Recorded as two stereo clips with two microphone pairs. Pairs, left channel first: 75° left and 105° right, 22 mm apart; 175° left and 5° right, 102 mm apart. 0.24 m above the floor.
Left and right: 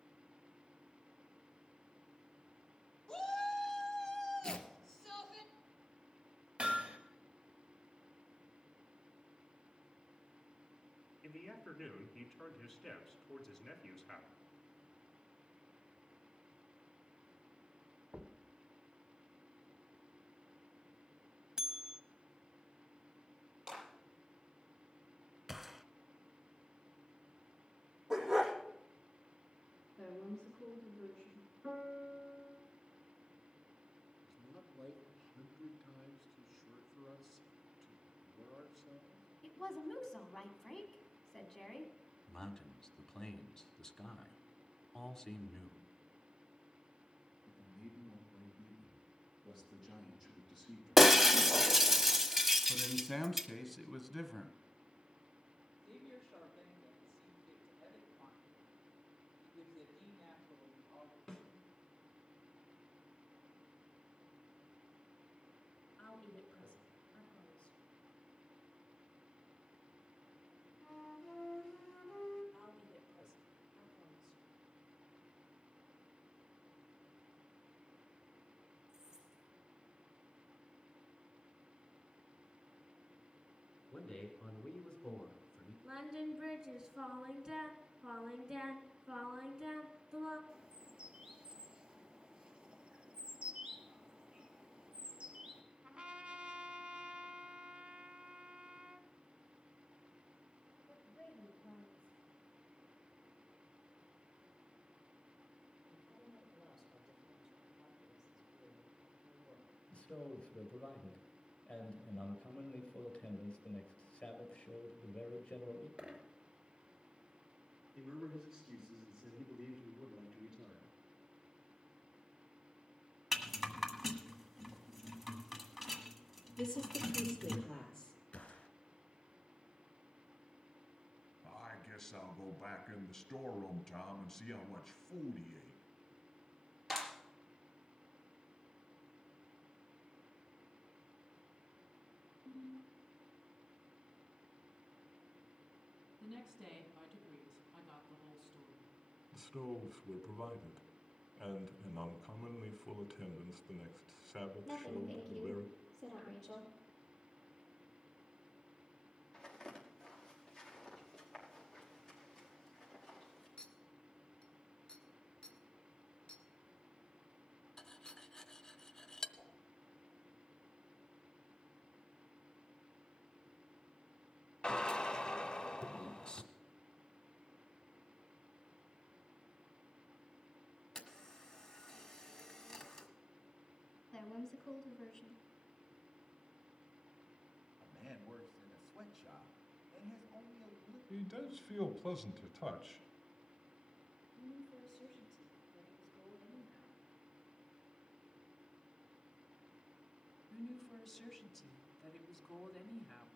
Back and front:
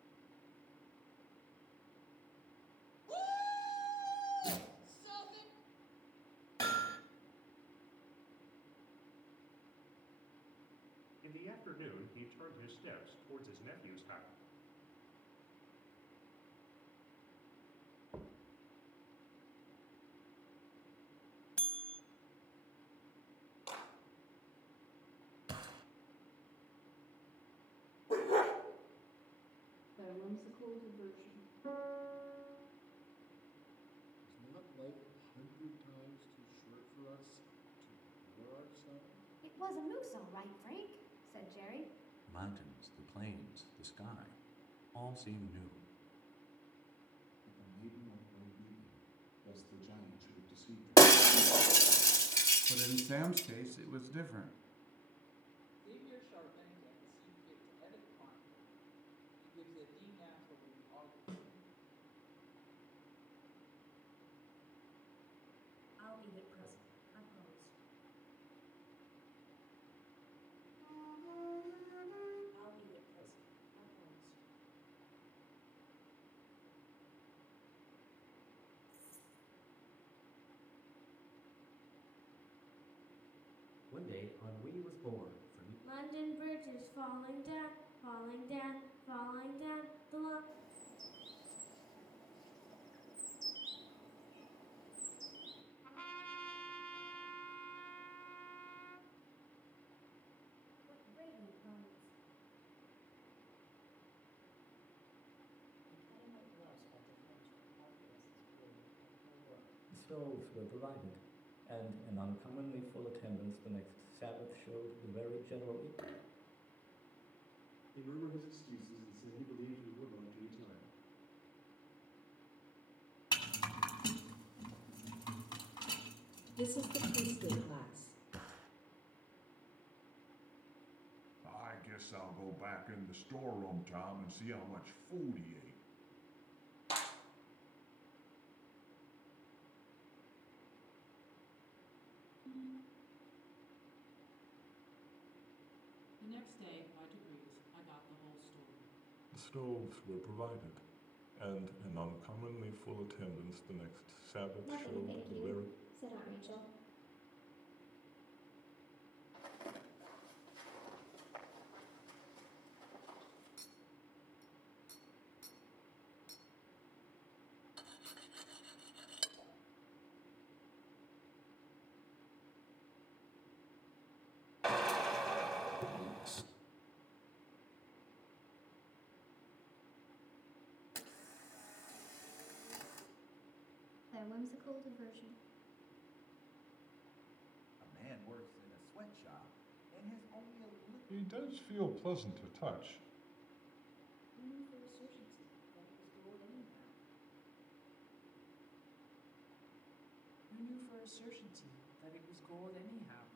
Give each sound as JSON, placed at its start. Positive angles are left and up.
{"t": 3.1, "sound": "a shout", "azimuth_deg": 115, "distance_m": 1.6}
{"t": 4.4, "sound": "tearing paper", "azimuth_deg": 130, "distance_m": 1.4}
{"t": 6.6, "sound": "hammering", "azimuth_deg": -130, "distance_m": 2.0}
{"t": 11.2, "sound": "a man speaking", "azimuth_deg": 150, "distance_m": 2.5}
{"t": 18.1, "sound": "a thud", "azimuth_deg": -85, "distance_m": 0.9}
{"t": 21.6, "sound": "a bell", "azimuth_deg": -110, "distance_m": 0.6}
{"t": 23.7, "sound": "a clap", "azimuth_deg": -170, "distance_m": 6.5}
{"t": 25.5, "sound": "a gunshot", "azimuth_deg": -40, "distance_m": 0.6}
{"t": 28.1, "sound": "a dog barking", "azimuth_deg": -170, "distance_m": 3.0}
{"t": 30.0, "sound": "a woman speaking", "azimuth_deg": 135, "distance_m": 2.5}
{"t": 31.6, "sound": "a piano", "azimuth_deg": 180, "distance_m": 3.5}
{"t": 34.2, "sound": "a man speaking", "azimuth_deg": 170, "distance_m": 2.5}
{"t": 39.4, "sound": "a woman speaking", "azimuth_deg": 135, "distance_m": 1.7}
{"t": 42.3, "sound": "a man speaking", "azimuth_deg": 125, "distance_m": 1.2}
{"t": 47.5, "sound": "a man speaking", "azimuth_deg": 170, "distance_m": 7.5}
{"t": 51.0, "sound": "breaking glass", "azimuth_deg": -170, "distance_m": 0.9}
{"t": 52.7, "sound": "a man speaking", "azimuth_deg": -30, "distance_m": 1.1}
{"t": 55.8, "sound": "a woman speaking", "azimuth_deg": 150, "distance_m": 7.0}
{"t": 61.3, "sound": "a snare drum", "azimuth_deg": 145, "distance_m": 2.0}
{"t": 66.0, "sound": "a woman speaking", "azimuth_deg": 105, "distance_m": 3.0}
{"t": 70.8, "sound": "a flute", "azimuth_deg": 130, "distance_m": 1.9}
{"t": 72.5, "sound": "a woman speaking", "azimuth_deg": -170, "distance_m": 6.0}
{"t": 78.9, "sound": "keys jangling", "azimuth_deg": -165, "distance_m": 8.0}
{"t": 83.9, "sound": "a man speaking", "azimuth_deg": 115, "distance_m": 2.0}
{"t": 85.8, "sound": "singing", "azimuth_deg": -160, "distance_m": 2.0}
{"t": 90.5, "sound": "a bird", "azimuth_deg": -145, "distance_m": 3.0}
{"t": 95.8, "sound": "a trumpet", "azimuth_deg": -110, "distance_m": 0.8}
{"t": 100.9, "sound": "a woman speaking", "azimuth_deg": 110, "distance_m": 4.5}
{"t": 105.9, "sound": "a woman speaking", "azimuth_deg": -175, "distance_m": 7.0}
{"t": 109.9, "sound": "a man speaking", "azimuth_deg": 110, "distance_m": 3.5}
{"t": 116.0, "sound": "a dropped coin", "azimuth_deg": -140, "distance_m": 2.5}
{"t": 117.9, "sound": "a man speaking", "azimuth_deg": -150, "distance_m": 3.0}
{"t": 123.3, "sound": "a rattle", "azimuth_deg": 170, "distance_m": 1.5}
{"t": 126.6, "sound": "a woman speaking", "azimuth_deg": 145, "distance_m": 4.5}
{"t": 128.3, "sound": "a gunshot", "azimuth_deg": 75, "distance_m": 1.2}
{"t": 131.4, "sound": "a man speaking", "azimuth_deg": 35, "distance_m": 1.5}
{"t": 136.9, "sound": "a clap", "azimuth_deg": 165, "distance_m": 3.5}
{"t": 142.4, "sound": "a ringtone", "azimuth_deg": -175, "distance_m": 5.5}
{"t": 146.2, "sound": "a woman speaking", "azimuth_deg": -160, "distance_m": 5.0}
{"t": 149.3, "sound": "a man speaking", "azimuth_deg": -100, "distance_m": 1.0}
{"t": 154.7, "sound": "a woman speaking", "azimuth_deg": 150, "distance_m": 5.0}
{"t": 159.3, "sound": "footsteps", "azimuth_deg": 140, "distance_m": 3.5}
{"t": 163.6, "sound": "a clink", "azimuth_deg": 110, "distance_m": 1.4}
{"t": 167.8, "sound": "cutlery clinking", "azimuth_deg": 60, "distance_m": 0.6}
{"t": 169.4, "sound": "a whoosh", "azimuth_deg": -165, "distance_m": 5.0}
{"t": 174.6, "sound": "a drill", "azimuth_deg": 90, "distance_m": 1.1}
{"t": 180.9, "sound": "a camera shutter", "azimuth_deg": 125, "distance_m": 1.6}
{"t": 184.1, "sound": "a woman speaking", "azimuth_deg": 35, "distance_m": 1.1}
{"t": 187.8, "sound": "a man speaking", "azimuth_deg": -155, "distance_m": 1.0}
{"t": 191.1, "sound": "a man speaking", "azimuth_deg": -65, "distance_m": 1.0}
{"t": 194.4, "sound": "a woman speaking", "azimuth_deg": 155, "distance_m": 3.0}
{"t": 200.5, "sound": "a woman speaking", "azimuth_deg": 145, "distance_m": 1.2}